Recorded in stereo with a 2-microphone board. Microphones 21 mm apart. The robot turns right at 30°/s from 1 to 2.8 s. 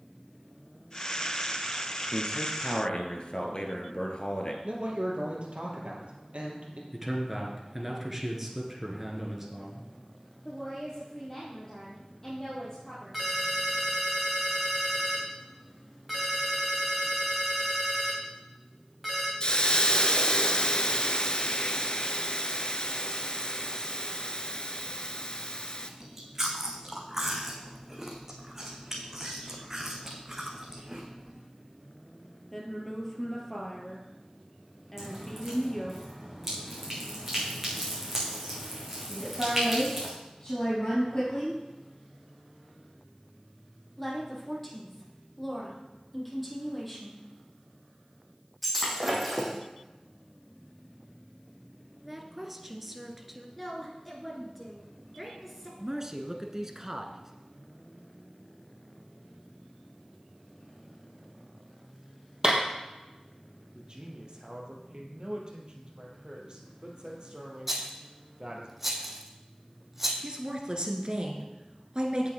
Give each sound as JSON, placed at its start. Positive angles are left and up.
{"t": 2.1, "sound": "a man speaking", "side_deg": 35, "distance_m": 1.8}
{"t": 4.6, "sound": "a man speaking", "side_deg": -60, "distance_m": 3.0}
{"t": 6.9, "sound": "a man speaking", "side_deg": -15, "distance_m": 2.0}
{"t": 10.4, "sound": "a woman speaking", "side_deg": 20, "distance_m": 3.0}
{"t": 13.1, "sound": "a ringtone", "side_deg": 0, "distance_m": 4.5}
{"t": 19.4, "sound": "a hiss", "side_deg": 45, "distance_m": 0.9}
{"t": 26.0, "sound": "chewing", "side_deg": -20, "distance_m": 1.9}
{"t": 32.5, "sound": "a woman speaking", "side_deg": 20, "distance_m": 2.5}
{"t": 35.0, "sound": "dripping", "side_deg": -10, "distance_m": 5.0}
{"t": 39.1, "sound": "a woman speaking", "side_deg": 40, "distance_m": 4.5}
{"t": 44.0, "sound": "a woman speaking", "side_deg": 0, "distance_m": 3.5}
{"t": 48.6, "sound": "breaking glass", "side_deg": 0, "distance_m": 3.5}
{"t": 52.0, "sound": "a woman speaking", "side_deg": -5, "distance_m": 1.4}
{"t": 53.6, "sound": "a woman speaking", "side_deg": 5, "distance_m": 1.8}
{"t": 55.8, "sound": "a man speaking", "side_deg": -20, "distance_m": 1.1}
{"t": 62.4, "sound": "a clap", "side_deg": -35, "distance_m": 3.0}
{"t": 63.8, "sound": "a man speaking", "side_deg": -35, "distance_m": 2.5}
{"t": 67.7, "sound": "a rattle", "side_deg": -5, "distance_m": 1.7}
{"t": 70.2, "sound": "a woman speaking", "side_deg": -40, "distance_m": 1.7}